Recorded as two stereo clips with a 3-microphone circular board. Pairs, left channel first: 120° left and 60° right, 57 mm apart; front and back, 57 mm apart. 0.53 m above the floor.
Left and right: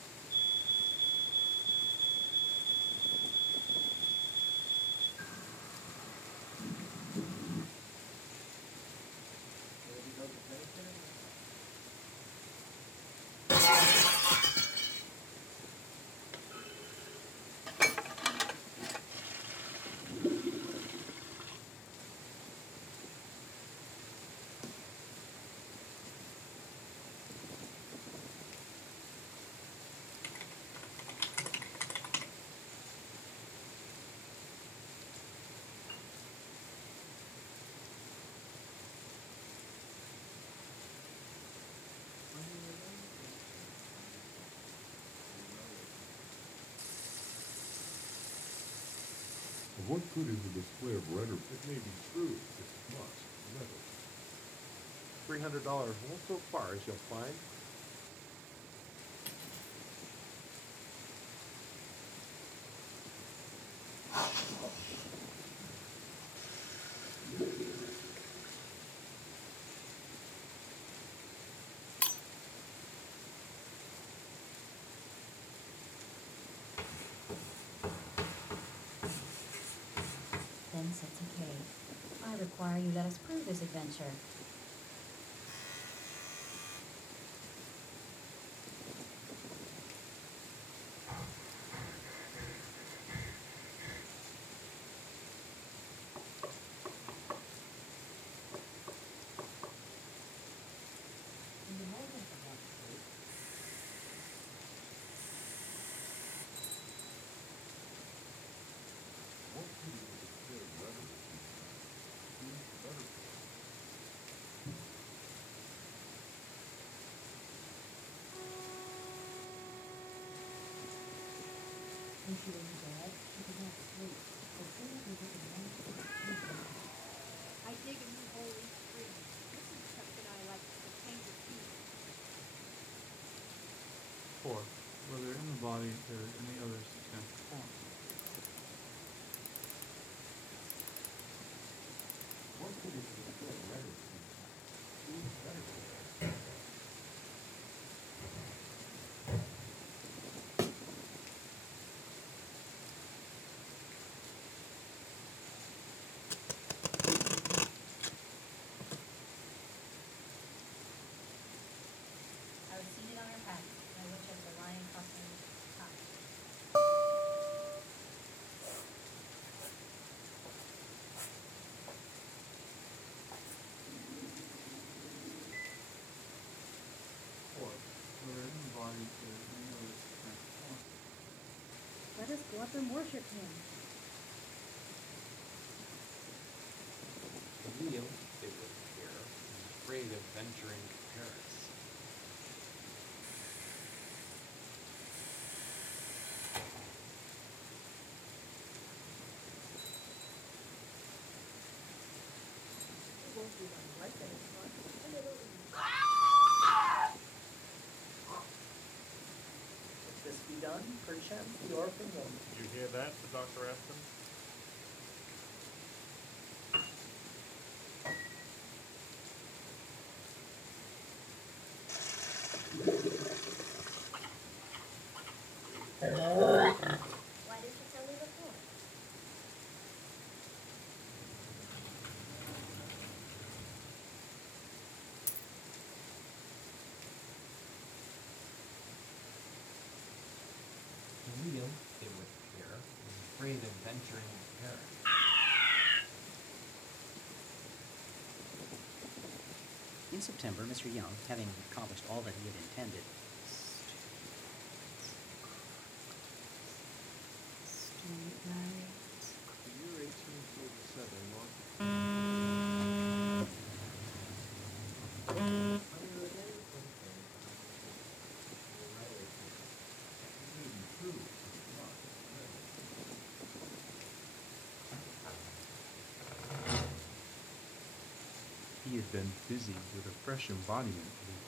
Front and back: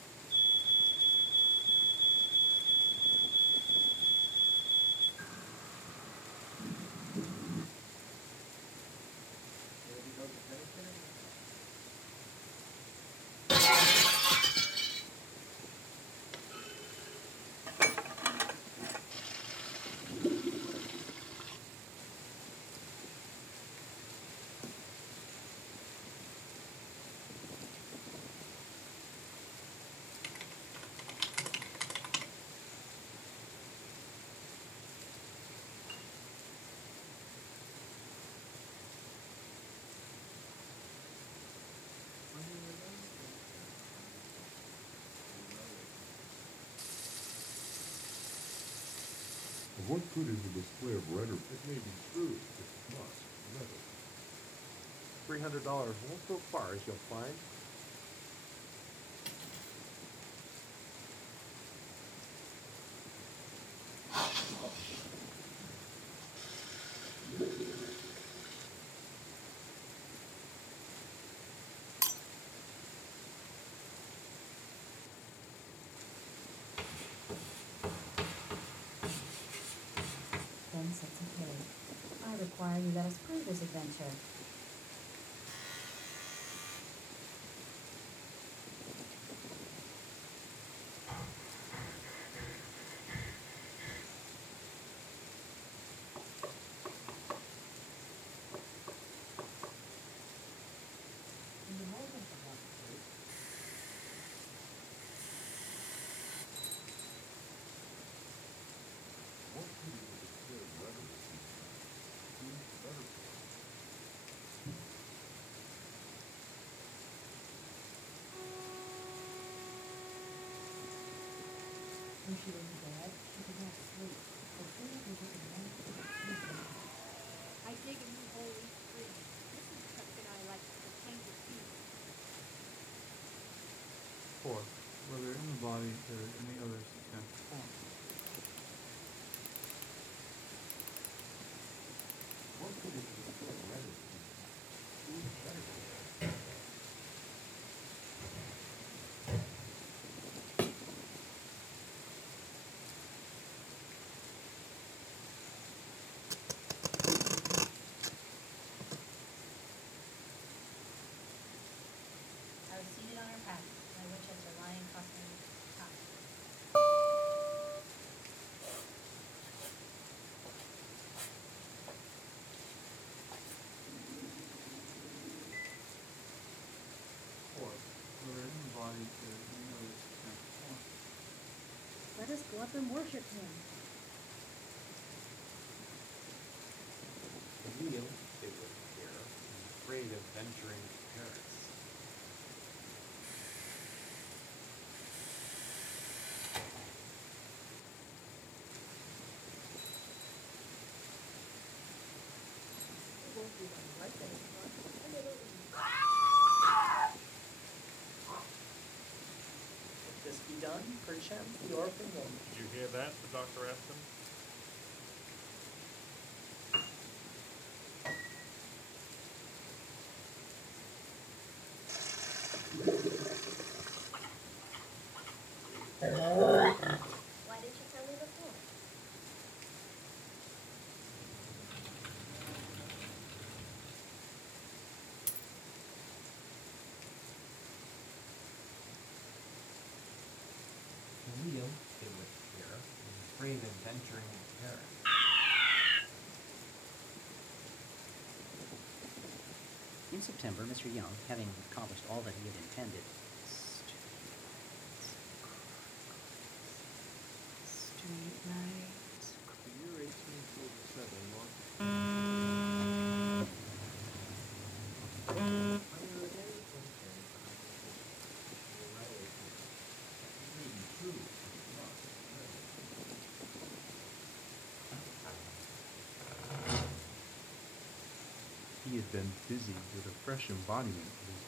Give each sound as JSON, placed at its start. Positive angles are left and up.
{"t": 0.3, "sound": "a fire alarm", "azimuth_deg": 90, "distance_m": 5.5}
{"t": 5.2, "sound": "a bird", "azimuth_deg": 110, "distance_m": 5.0}
{"t": 9.8, "sound": "a man speaking", "azimuth_deg": 110, "distance_m": 6.5}
{"t": 13.5, "sound": "breaking glass", "azimuth_deg": 80, "distance_m": 3.0}
{"t": 16.3, "sound": "a clunk", "azimuth_deg": -85, "distance_m": 1.0}
{"t": 17.7, "sound": "dishes clattering", "azimuth_deg": -145, "distance_m": 0.5}
{"t": 19.1, "sound": "a toilet flushing", "azimuth_deg": -55, "distance_m": 0.6}
{"t": 24.6, "sound": "a snare drum", "azimuth_deg": 15, "distance_m": 1.3}
{"t": 30.2, "sound": "writing", "azimuth_deg": 90, "distance_m": 1.8}
{"t": 35.9, "sound": "a piano", "azimuth_deg": 120, "distance_m": 2.5}
{"t": 42.3, "sound": "a man speaking", "azimuth_deg": 90, "distance_m": 4.5}
{"t": 46.8, "sound": "frying", "azimuth_deg": -90, "distance_m": 2.0}
{"t": 49.8, "sound": "a man speaking", "azimuth_deg": -85, "distance_m": 0.9}
{"t": 51.5, "sound": "a man speaking", "azimuth_deg": 45, "distance_m": 1.0}
{"t": 55.3, "sound": "a man speaking", "azimuth_deg": 0, "distance_m": 0.8}
{"t": 59.2, "sound": "cutlery clinking", "azimuth_deg": -105, "distance_m": 0.8}
{"t": 64.1, "sound": "breathing", "azimuth_deg": 90, "distance_m": 5.0}
{"t": 66.4, "sound": "a toilet flushing", "azimuth_deg": 80, "distance_m": 4.5}
{"t": 72.0, "sound": "breaking glass", "azimuth_deg": 180, "distance_m": 1.1}
{"t": 76.8, "sound": "writing", "azimuth_deg": 90, "distance_m": 5.0}
{"t": 80.7, "sound": "a woman speaking", "azimuth_deg": -160, "distance_m": 1.5}
{"t": 85.5, "sound": "a buzzer", "azimuth_deg": 85, "distance_m": 5.5}
{"t": 91.1, "sound": "breathing", "azimuth_deg": -70, "distance_m": 1.8}
{"t": 96.2, "sound": "knocking", "azimuth_deg": -100, "distance_m": 3.0}
{"t": 101.7, "sound": "a man speaking", "azimuth_deg": 115, "distance_m": 4.5}
{"t": 103.3, "sound": "a squeak", "azimuth_deg": -100, "distance_m": 3.0}
{"t": 106.5, "sound": "a bell", "azimuth_deg": 85, "distance_m": 7.0}
{"t": 109.4, "sound": "a man speaking", "azimuth_deg": -40, "distance_m": 2.0}
{"t": 114.7, "sound": "a cupboard door", "azimuth_deg": 105, "distance_m": 0.7}
{"t": 118.3, "sound": "a flute", "azimuth_deg": 130, "distance_m": 3.0}
{"t": 122.2, "sound": "a woman speaking", "azimuth_deg": 120, "distance_m": 3.0}
{"t": 125.9, "sound": "a cat meowing", "azimuth_deg": 85, "distance_m": 2.5}
{"t": 127.6, "sound": "a woman speaking", "azimuth_deg": 155, "distance_m": 1.0}
{"t": 134.4, "sound": "a man speaking", "azimuth_deg": 0, "distance_m": 1.2}
{"t": 138.1, "sound": "a camera shutter", "azimuth_deg": 115, "distance_m": 1.0}
{"t": 142.5, "sound": "a man speaking", "azimuth_deg": 75, "distance_m": 3.0}
{"t": 145.2, "sound": "a cupboard door", "azimuth_deg": 80, "distance_m": 5.0}
{"t": 150.6, "sound": "a thud", "azimuth_deg": -60, "distance_m": 1.0}
{"t": 156.3, "sound": "tape being pulled", "azimuth_deg": 160, "distance_m": 0.6}
{"t": 162.7, "sound": "a woman speaking", "azimuth_deg": 65, "distance_m": 2.5}
{"t": 166.8, "sound": "a guitar", "azimuth_deg": -60, "distance_m": 1.3}
{"t": 168.6, "sound": "a squeak", "azimuth_deg": 80, "distance_m": 5.0}
{"t": 173.9, "sound": "a splash", "azimuth_deg": 100, "distance_m": 5.0}
{"t": 175.5, "sound": "a microwave", "azimuth_deg": -120, "distance_m": 1.4}
{"t": 177.6, "sound": "a man speaking", "azimuth_deg": 110, "distance_m": 4.5}
{"t": 182.2, "sound": "a woman speaking", "azimuth_deg": 85, "distance_m": 0.9}
{"t": 187.6, "sound": "a man speaking", "azimuth_deg": -5, "distance_m": 1.5}
{"t": 193.2, "sound": "a squeak", "azimuth_deg": -100, "distance_m": 2.0}
{"t": 199.8, "sound": "a bell", "azimuth_deg": -40, "distance_m": 1.7}
{"t": 203.2, "sound": "a woman speaking", "azimuth_deg": -30, "distance_m": 1.6}
{"t": 205.7, "sound": "a scream", "azimuth_deg": 15, "distance_m": 1.1}
{"t": 208.2, "sound": "a whoosh", "azimuth_deg": 90, "distance_m": 2.5}
{"t": 210.1, "sound": "a man speaking", "azimuth_deg": -100, "distance_m": 2.0}
{"t": 212.5, "sound": "a man speaking", "azimuth_deg": 100, "distance_m": 1.3}
{"t": 216.7, "sound": "a piano", "azimuth_deg": -40, "distance_m": 3.0}
{"t": 218.1, "sound": "a piano", "azimuth_deg": -85, "distance_m": 3.0}
{"t": 221.9, "sound": "a toilet flushing", "azimuth_deg": 150, "distance_m": 0.5}
{"t": 224.1, "sound": "chewing", "azimuth_deg": -30, "distance_m": 1.7}
{"t": 227.5, "sound": "a woman speaking", "azimuth_deg": -90, "distance_m": 3.0}
{"t": 231.1, "sound": "typing on a keyboard", "azimuth_deg": 95, "distance_m": 5.0}
{"t": 235.3, "sound": "a dropped coin", "azimuth_deg": 100, "distance_m": 0.8}
{"t": 241.2, "sound": "a man speaking", "azimuth_deg": -40, "distance_m": 3.5}
{"t": 245.1, "sound": "a fire alarm", "azimuth_deg": 85, "distance_m": 4.5}
{"t": 250.1, "sound": "a man speaking", "azimuth_deg": 15, "distance_m": 0.8}
{"t": 253.4, "sound": "whispering", "azimuth_deg": -75, "distance_m": 2.0}
{"t": 259.6, "sound": "a man speaking", "azimuth_deg": 15, "distance_m": 0.8}
{"t": 261.8, "sound": "a phone buzzing", "azimuth_deg": 45, "distance_m": 0.8}
{"t": 265.9, "sound": "a man speaking", "azimuth_deg": 95, "distance_m": 6.5}
{"t": 270.4, "sound": "a man speaking", "azimuth_deg": 90, "distance_m": 3.0}
{"t": 274.9, "sound": "a rattle", "azimuth_deg": 60, "distance_m": 1.1}
{"t": 278.9, "sound": "a man speaking", "azimuth_deg": 10, "distance_m": 0.8}